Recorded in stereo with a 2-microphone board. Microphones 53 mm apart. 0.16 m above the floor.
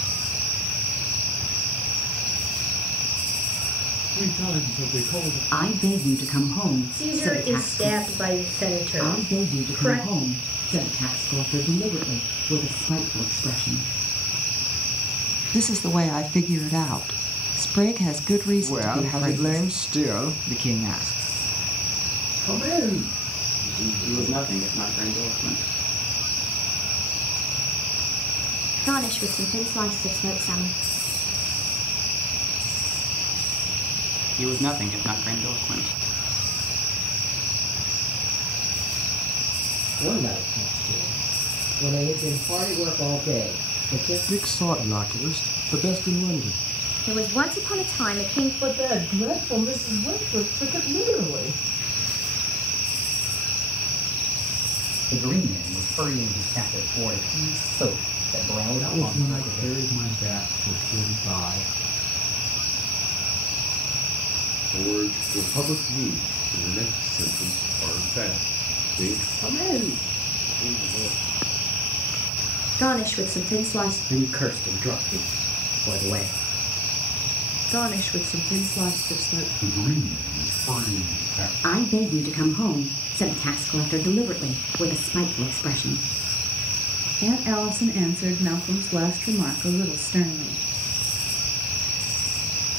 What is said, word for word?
Three times have they called. I beg you to come home. Caesar is stabbed by the senator. I beg you to come Correct. home, said the tax collector deliberately, with a spiteful expression. This is the way I figure it out. Sprague has good reason well, to be afraid. Well, has it lain still? The king asked. Come in. He was nothing if not for endorsement. Garnish with some thin slices of smoked salmon. He was nothing if not for endorsement. One night, next year, when I had been hard at work all day, Dick saw an oculist, the best in London. There was once upon a time a king... But that dreadful Missus Winthrop took it literally. The green man was hurrying his captive toward a huge soap that growled out on when I carried my back for forty-five. Words for public need in the next sentence are in fact. They come in. Garnish with some thin slices. Then he cursed and dropped him by the way. Garnish with some thin slices of smoke. The green man was hurrying his back. I beg you to come home, said the tax collector deliberately, with a spiteful expression. Aunt Allison answered Malcolm's last remark a little sternly.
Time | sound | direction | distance
4.2 | a man speaking | 20° left (ahead or behind) | 3.5 m
5.5 | a woman speaking | 45° left (ahead or behind) | 2.5 m
6.9 | a woman speaking | 20° right (ahead or behind) | 2.5 m
9.0 | a woman speaking | 25° left (ahead or behind) | 3 m
15.5 | a woman speaking | 10° left (ahead or behind) | 1.1 m
18.6 | a man speaking | 15° right (ahead or behind) | 1.0 m
22.4 | a man speaking | 50° right (ahead or behind) | 4 m
24.0 | a man speaking | 75° left (ahead or behind) | 5.5 m
28.9 | a woman speaking | 20° left (ahead or behind) | 1.6 m
34.4 | a man speaking | 25° right (ahead or behind) | 1.3 m
40.0 | a man speaking | 70° right (ahead or behind) | 3 m
44.3 | a man speaking | 15° left (ahead or behind) | 1.1 m
47.1 | a man speaking | 25° left (ahead or behind) | 1.4 m
48.6 | a woman speaking | 75° right (ahead or behind) | 5.5 m
55.1 | a man speaking | 55° right (ahead or behind) | 6.5 m
58.8 | a man speaking | 40° left (ahead or behind) | 2.5 m
64.7 | a man speaking | 15° left (ahead or behind) | 3.5 m
69.4 | a man speaking | 70° left (ahead or behind) | 6.5 m
72.8 | a woman speaking | 55° left (ahead or behind) | 3 m
74.1 | a man speaking | 45° right (ahead or behind) | 3.5 m
77.7 | a woman speaking | 50° left (ahead or behind) | 2.5 m
79.6 | a man speaking | 55° left (ahead or behind) | 8 m
81.6 | a woman speaking | 60° left (ahead or behind) | 2.5 m
87.2 | a woman speaking | 40° right (ahead or behind) | 2.5 m